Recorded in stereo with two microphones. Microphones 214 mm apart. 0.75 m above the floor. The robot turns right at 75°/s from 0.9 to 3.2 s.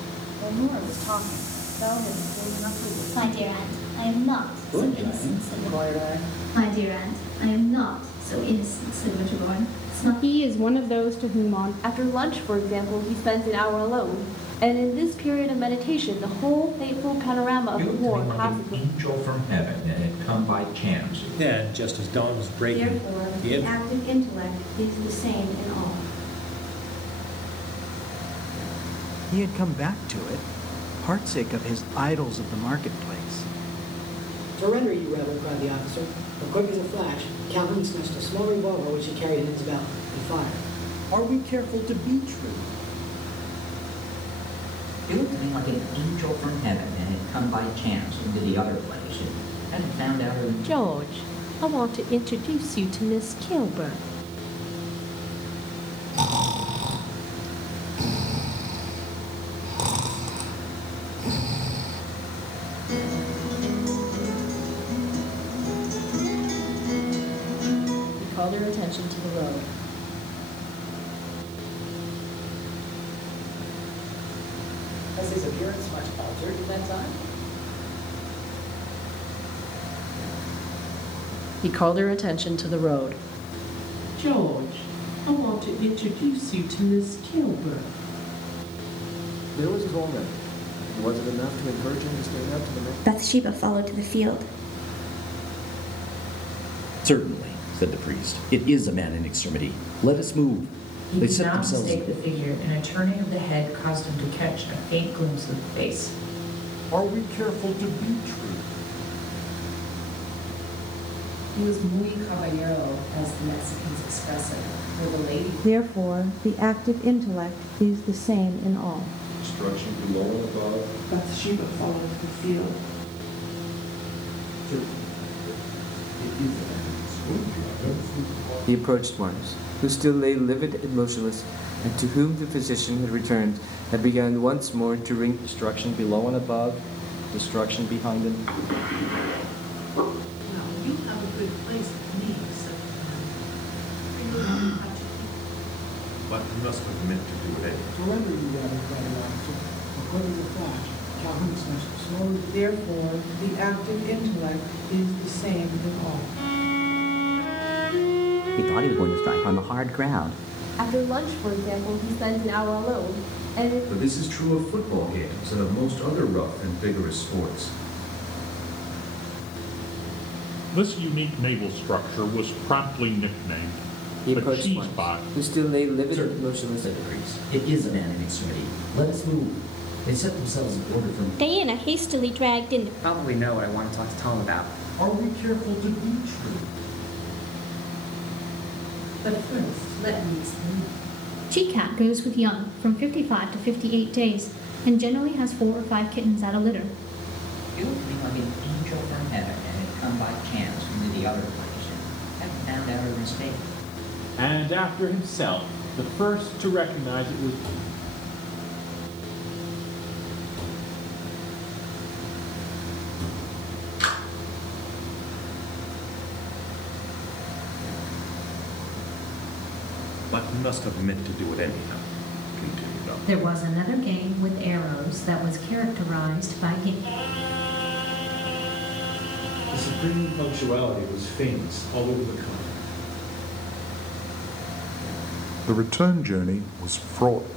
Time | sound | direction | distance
0.4 | a woman speaking | 40° right | 1.2 m
3.1 | a woman speaking | 20° left (ahead or behind) | 2.0 m
4.7 | a man speaking | 20° right (ahead or behind) | 1.9 m
6.5 | a woman speaking | 80° left | 5.5 m
10.2 | a woman speaking | 30° left (ahead or behind) | 0.6 m
11.8 | a woman speaking | 5° left (ahead or behind) | 1.3 m
17.8 | a man speaking | 80° right | 3 m
21.4 | a man speaking | 50° right (ahead or behind) | 1.1 m
22.7 | a woman speaking | 55° left (ahead or behind) | 5 m
29.3 | a man speaking | 5° left (ahead or behind) | 0.5 m
34.6 | a man speaking | 35° right (ahead or behind) | 2.5 m
41.1 | a man speaking | 40° right (ahead or behind) | 1.0 m
45.1 | a man speaking | 75° right (ahead or behind) | 4 m
50.6 | a woman speaking | centre (ahead or behind) | 0.5 m
56.1 | snoring | 35° right (ahead or behind) | 0.8 m
62.9 | a guitar | 60° right (ahead or behind) | 2.5 m
68.2 | a woman speaking | 25° right (ahead or behind) | 1.1 m
75.2 | a man speaking | 30° left (ahead or behind) | 3.5 m
81.6 | a woman speaking | 5° left (ahead or behind) | 0.6 m
84.2 | a woman speaking | 60° left (ahead or behind) | 4.5 m
89.5 | a man speaking | 15° left (ahead or behind) | 1.1 m
93.0 | a woman speaking | 45° right (ahead or behind) | 0.8 m
97.0 | a man speaking | 40° left (ahead or behind) | 0.8 m
101.1 | a woman speaking | 70° left (ahead or behind) | 4.5 m
106.9 | a man speaking | 10° left (ahead or behind) | 1.2 m
111.5 | a woman speaking | 50° right (ahead or behind) | 4 m
115.6 | a woman speaking | 15° right (ahead or behind) | 0.6 m
119.4 | a man speaking | 75° right (ahead or behind) | 3.5 m
121.1 | a woman speaking | 55° left (ahead or behind) | 1.8 m
124.7 | a man speaking | 50° left (ahead or behind) | 2.5 m
127.2 | a man speaking | 40° left (ahead or behind) | 4 m
128.7 | a man speaking | 15° right (ahead or behind) | 0.7 m
135.4 | a man speaking | 5° left (ahead or behind) | 0.9 m
138.5 | a cough | 60° left (ahead or behind) | 3.5 m
140.4 | a woman speaking | 85° left | 3.5 m
144.3 | a gasp | 60° right (ahead or behind) | 1.7 m
146.3 | a man speaking | 70° left (ahead or behind) | 2.5 m
147.9 | a man speaking | 35° left (ahead or behind) | 1.4 m
152.5 | a woman speaking | 45° left (ahead or behind) | 3 m
156.4 | a violin | 55° left (ahead or behind) | 4.5 m
158.6 | a man speaking | 15° right (ahead or behind) | 0.6 m
160.8 | a woman speaking | 15° right (ahead or behind) | 1.4 m
163.9 | a man speaking | 75° left (ahead or behind) | 3 m
170.7 | a man speaking | 25° left (ahead or behind) | 0.7 m
174.3 | a man speaking | 20° right (ahead or behind) | 1.3 m
176.1 | a man speaking | 55° left (ahead or behind) | 4 m
181.4 | a woman speaking | 25° right (ahead or behind) | 0.6 m
183.0 | a man speaking | 55° left (ahead or behind) | 1.2 m
185.0 | a man speaking | 65° left (ahead or behind) | 5.5 m
189.2 | a woman speaking | 40° right (ahead or behind) | 4 m
191.5 | a woman speaking | 35° right (ahead or behind) | 1.1 m
197.8 | a man speaking | 45° left (ahead or behind) | 4.5 m
204.4 | a man speaking | 15° left (ahead or behind) | 1.0 m
207.6 | a cupboard door | 20° right (ahead or behind) | 2 m
214.0 | a clap | 50° left (ahead or behind) | 5.5 m
220.3 | a man speaking | 50° left (ahead or behind) | 1.1 m
223.3 | a woman speaking | 80° right | 3.5 m
227.0 | singing | 75° left (ahead or behind) | 5.5 m
229.7 | a man speaking | 65° left (ahead or behind) | 2.5 m
235.7 | a man speaking | 10° right (ahead or behind) | 0.6 m